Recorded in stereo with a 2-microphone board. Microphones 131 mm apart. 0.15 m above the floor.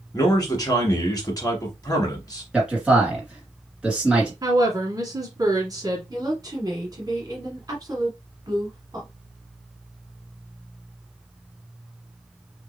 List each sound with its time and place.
0.1 s a man speaking: 30° left (ahead or behind), 1.5 m
2.5 s a man speaking: 10° right (ahead or behind), 2.5 m
4.4 s a woman speaking: 30° right (ahead or behind), 1.8 m
6.1 s a woman speaking: 30° right (ahead or behind), 1.2 m